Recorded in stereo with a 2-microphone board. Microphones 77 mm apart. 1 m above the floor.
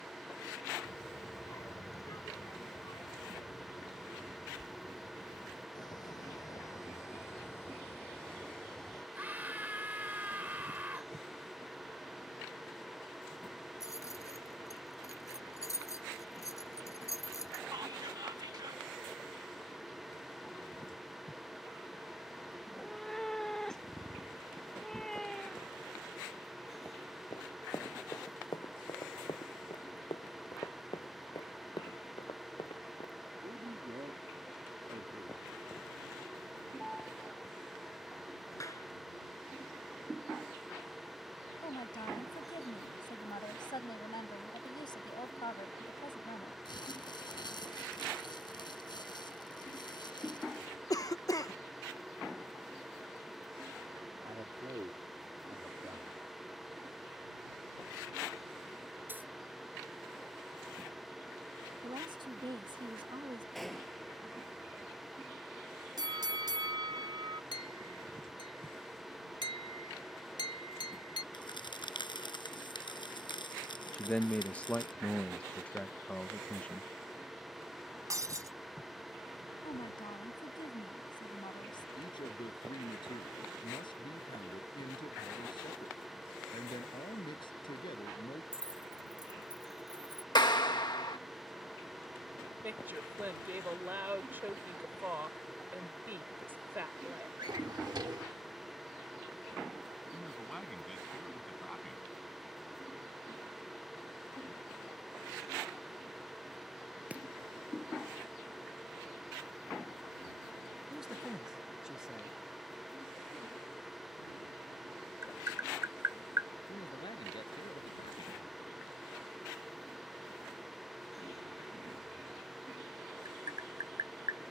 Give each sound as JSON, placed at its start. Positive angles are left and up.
{"t": 0.8, "sound": "a child speaking", "side_deg": 40}
{"t": 5.8, "sound": "footsteps", "side_deg": 60}
{"t": 9.2, "sound": "a scream", "side_deg": -20}
{"t": 13.8, "sound": "keys jangling", "side_deg": 45}
{"t": 17.7, "sound": "whispering", "side_deg": -60}
{"t": 22.6, "sound": "a cat meowing", "side_deg": 5}
{"t": 27.3, "sound": "running footsteps", "side_deg": 60}
{"t": 33.4, "sound": "a man speaking", "side_deg": -70}
{"t": 36.8, "sound": "a piano", "side_deg": 0}
{"t": 38.5, "sound": "a clap", "side_deg": 40}
{"t": 41.6, "sound": "a woman speaking", "side_deg": 70}
{"t": 46.6, "sound": "crumpling", "side_deg": 70}
{"t": 50.9, "sound": "a cough", "side_deg": 50}
{"t": 54.2, "sound": "a man speaking", "side_deg": -45}
{"t": 59.1, "sound": "a dropped coin", "side_deg": -25}
{"t": 61.8, "sound": "a woman speaking", "side_deg": -70}
{"t": 63.5, "sound": "a gunshot", "side_deg": 0}
{"t": 66.0, "sound": "a bell", "side_deg": -55}
{"t": 67.5, "sound": "a clink", "side_deg": 75}
{"t": 71.3, "sound": "a crack", "side_deg": 75}
{"t": 73.9, "sound": "a man speaking", "side_deg": 20}
{"t": 78.1, "sound": "breaking glass", "side_deg": -45}
{"t": 79.6, "sound": "a woman speaking", "side_deg": 70}
{"t": 82.0, "sound": "a man speaking", "side_deg": 80}
{"t": 88.5, "sound": "keys jangling", "side_deg": -65}
{"t": 90.3, "sound": "a clap", "side_deg": 70}
{"t": 92.6, "sound": "a woman speaking", "side_deg": -25}
{"t": 97.4, "sound": "a drawer", "side_deg": -65}
{"t": 100.1, "sound": "a man speaking", "side_deg": 5}
{"t": 107.1, "sound": "breaking glass", "side_deg": -20}
{"t": 110.9, "sound": "a man speaking", "side_deg": -5}
{"t": 115.2, "sound": "tapping", "side_deg": -40}
{"t": 116.7, "sound": "a man speaking", "side_deg": 85}
{"t": 123.2, "sound": "tapping", "side_deg": -65}